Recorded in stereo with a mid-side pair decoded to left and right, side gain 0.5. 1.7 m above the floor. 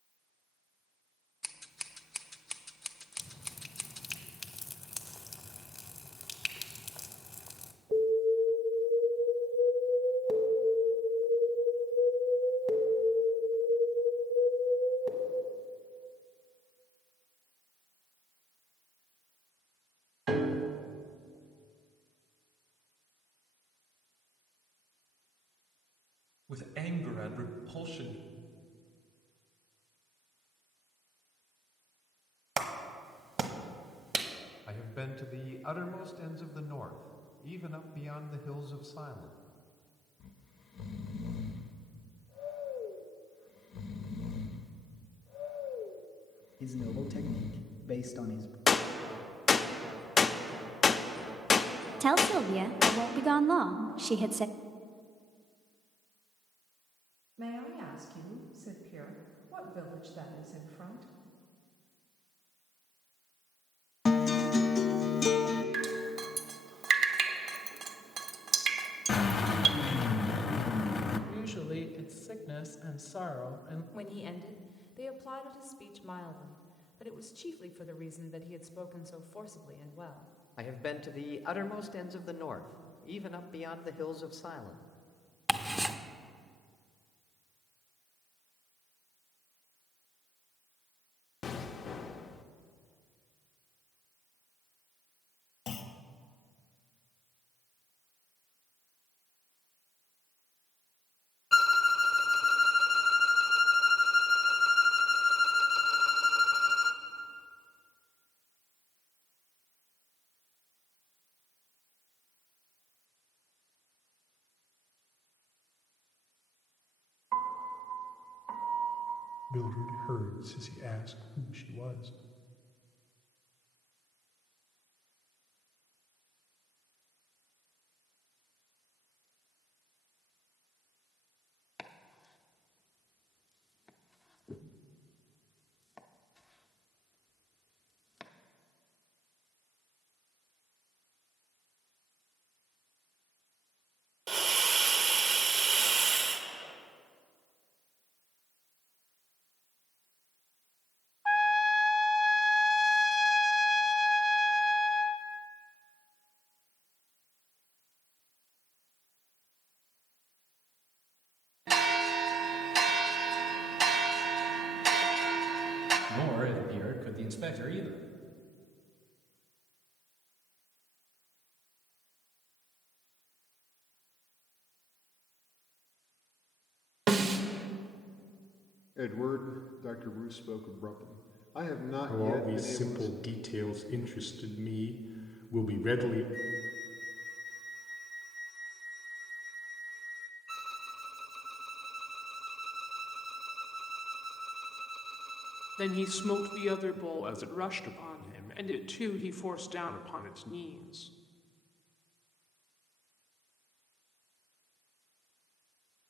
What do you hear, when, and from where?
1.4 s scissors: 5° left, 0.7 m
3.2 s dripping: 15° left, 0.9 m
7.9 s an alarm: 65° right, 1.2 m
20.3 s a piano: 65° right, 1.2 m
26.5 s a man speaking: 60° right, 1.0 m
32.6 s a clap: 55° right, 1.0 m
34.7 s a man speaking: 15° left, 0.9 m
40.2 s snoring: 65° left, 0.6 m
46.6 s a man speaking: 55° left, 0.7 m
48.7 s a gunshot: 40° left, 0.5 m
52.0 s a woman speaking: 30° right, 0.5 m
57.4 s a woman speaking: 70° right, 1.1 m
64.0 s a guitar: 40° left, 0.6 m
65.7 s dripping: 60° right, 0.7 m
69.1 s a drill: 50° left, 0.7 m
71.3 s a woman speaking: 30° left, 0.9 m
73.9 s a woman speaking: 30° left, 0.8 m
80.6 s a man speaking: 45° left, 0.6 m
85.5 s ticking: 10° right, 0.6 m
91.4 s an explosion: 50° left, 0.5 m
95.7 s a clunk: 65° left, 0.7 m
101.5 s a violin: 20° left, 0.8 m
117.3 s a piano: 60° right, 1.1 m
119.5 s a man speaking: 25° left, 0.9 m
131.8 s chopping: 15° left, 0.6 m
144.3 s a hiss: 50° right, 0.8 m
151.2 s a trumpet: 5° right, 0.6 m
161.7 s a bell: 50° right, 1.0 m
166.1 s a man speaking: 65° right, 1.1 m
177.1 s a snare drum: 60° right, 0.9 m
179.0 s a man speaking: 45° left, 0.5 m
182.1 s a man speaking: 40° left, 0.9 m
186.3 s a flute: 25° left, 0.6 m
190.5 s a violin: 20° right, 0.7 m
195.8 s a woman speaking: 30° left, 0.6 m